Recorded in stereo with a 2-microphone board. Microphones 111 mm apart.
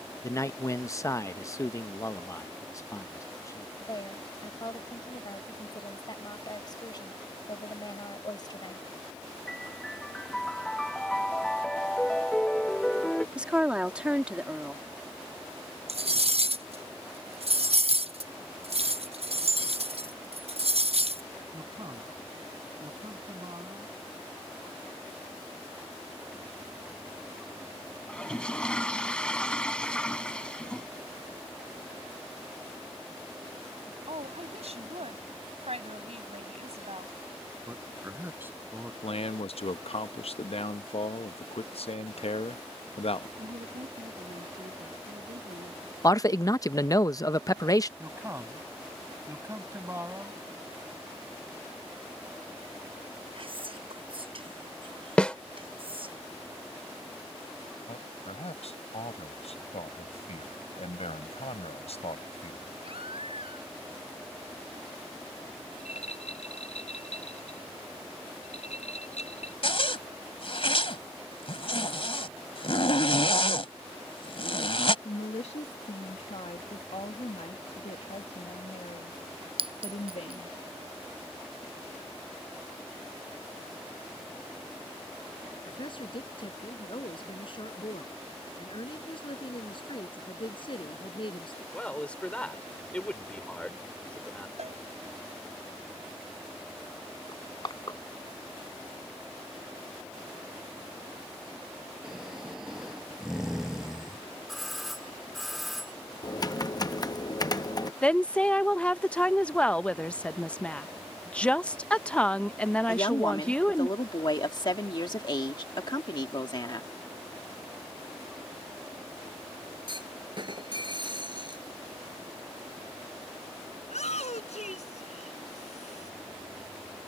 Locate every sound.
0.2 s a man speaking: 30° left (ahead or behind)
3.8 s a woman speaking: 40° left (ahead or behind)
9.5 s a piano: 5° left (ahead or behind)
13.3 s a woman speaking: 10° right (ahead or behind)
15.9 s cutlery clinking: 65° right (ahead or behind)
21.5 s a man speaking: 45° right (ahead or behind)
28.1 s a toilet flushing: 10° left (ahead or behind)
34.1 s a woman speaking: 70° right (ahead or behind)
37.6 s a man speaking: 20° right (ahead or behind)
39.0 s a man speaking: 60° left (ahead or behind)
43.4 s a woman speaking: 80° right
46.0 s a man speaking: 30° left (ahead or behind)
48.0 s a man speaking: 25° right (ahead or behind)
53.3 s whispering: 55° right (ahead or behind)
55.2 s a snare drum: 10° left (ahead or behind)
57.9 s a man speaking: 70° left (ahead or behind)
62.8 s a baby crying: 55° right (ahead or behind)
65.8 s a rattle: 80° left
69.6 s a zipper: 55° left (ahead or behind)
75.0 s a woman speaking: 65° left (ahead or behind)
79.6 s a clink: 55° right (ahead or behind)
85.7 s a woman speaking: 50° left (ahead or behind)
91.7 s a man speaking: 10° left (ahead or behind)
94.6 s a cowbell: 80° right
97.3 s crushing: 40° left (ahead or behind)
102.0 s snoring: 5° right (ahead or behind)
104.5 s a doorbell: centre (ahead or behind)
106.2 s typing on a keyboard: 35° left (ahead or behind)
108.0 s a woman speaking: 10° left (ahead or behind)
112.9 s a woman speaking: 40° left (ahead or behind)
119.9 s a clunk: 45° right (ahead or behind)
123.8 s a shout: 85° left